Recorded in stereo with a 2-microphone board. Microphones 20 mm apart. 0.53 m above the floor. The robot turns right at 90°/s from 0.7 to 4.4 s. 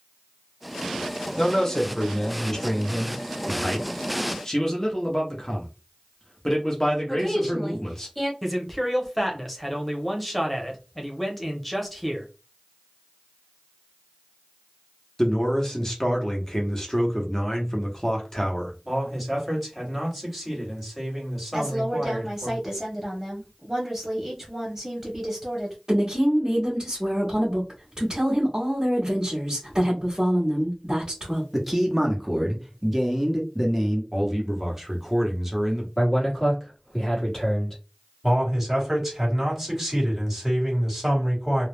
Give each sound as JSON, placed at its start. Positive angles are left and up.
{"t": 1.4, "sound": "a man speaking", "side_deg": 10, "distance_m": 0.8}
{"t": 3.5, "sound": "a man speaking", "side_deg": 20, "distance_m": 0.7}
{"t": 7.1, "sound": "a woman speaking", "side_deg": 15, "distance_m": 1.2}
{"t": 8.4, "sound": "a man speaking", "side_deg": 0, "distance_m": 0.8}
{"t": 15.2, "sound": "a man speaking", "side_deg": 20, "distance_m": 0.8}
{"t": 18.9, "sound": "a man speaking", "side_deg": -5, "distance_m": 1.6}
{"t": 21.5, "sound": "a woman speaking", "side_deg": -15, "distance_m": 0.8}
{"t": 25.9, "sound": "a woman speaking", "side_deg": -30, "distance_m": 1.3}
{"t": 31.5, "sound": "a man speaking", "side_deg": -10, "distance_m": 0.9}
{"t": 34.1, "sound": "a man speaking", "side_deg": -20, "distance_m": 0.8}
{"t": 36.0, "sound": "a man speaking", "side_deg": 20, "distance_m": 1.2}
{"t": 38.2, "sound": "a man speaking", "side_deg": -10, "distance_m": 1.8}